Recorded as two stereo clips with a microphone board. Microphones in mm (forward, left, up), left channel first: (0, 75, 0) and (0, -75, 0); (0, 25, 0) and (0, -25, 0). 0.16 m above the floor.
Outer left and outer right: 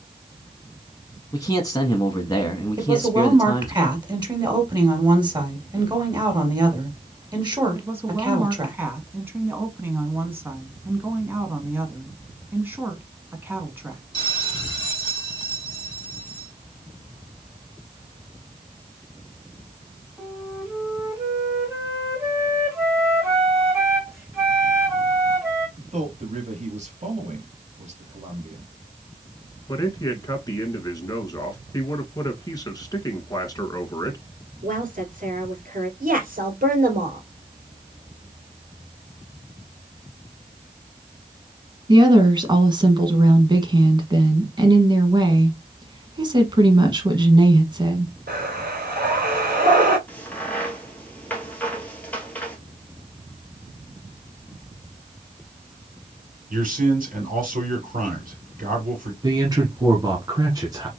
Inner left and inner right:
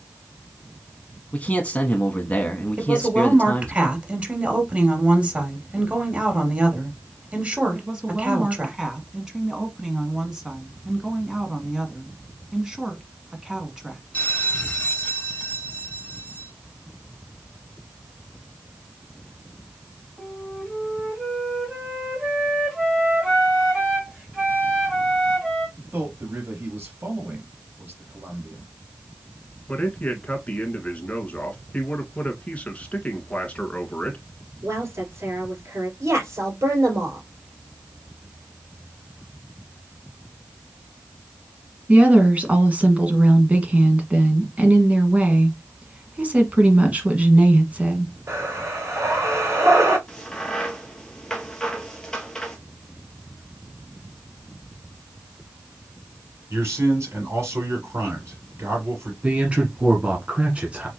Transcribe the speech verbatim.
We can't send him over there, and we can't spare the time. It was a well-marked path, entering the opening on one side and going out on the other. In short, it was a, a well-marked path, entering the opening on one side and going out on the other. In short, a cattle track. He thought the river he was following was the Columbia. But if he had cut the end of his nose off, he would have put a piece of sticking plaster over it. Well, said Sarah with courage, yes, I'll burn them all. The others all assembled around Big Hand then, and in their way, they said pretty much what Genet had said. Your sins and also your crimes, God will forgive. They entered poor Bob Cratchit's house.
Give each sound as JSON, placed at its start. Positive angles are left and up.
{"t": 1.3, "sound": "a man speaking", "side_deg": 25, "distance_m": 1.1}
{"t": 2.8, "sound": "a woman speaking", "side_deg": -30, "distance_m": 2.5}
{"t": 7.8, "sound": "a woman speaking", "side_deg": -15, "distance_m": 1.3}
{"t": 14.1, "sound": "a bell", "side_deg": 30, "distance_m": 1.5}
{"t": 20.2, "sound": "a flute", "side_deg": -15, "distance_m": 2.5}
{"t": 25.8, "sound": "a man speaking", "side_deg": -50, "distance_m": 2.5}
{"t": 29.7, "sound": "a man speaking", "side_deg": 25, "distance_m": 1.6}
{"t": 34.6, "sound": "a woman speaking", "side_deg": -65, "distance_m": 3.0}
{"t": 36.0, "sound": "a woman speaking", "side_deg": -70, "distance_m": 3.5}
{"t": 41.9, "sound": "a woman speaking", "side_deg": -30, "distance_m": 1.5}
{"t": 48.3, "sound": "breathing", "side_deg": -85, "distance_m": 3.5}
{"t": 50.1, "sound": "a crack", "side_deg": 10, "distance_m": 1.6}
{"t": 56.5, "sound": "a man speaking", "side_deg": -65, "distance_m": 3.5}
{"t": 59.2, "sound": "a man speaking", "side_deg": -25, "distance_m": 1.3}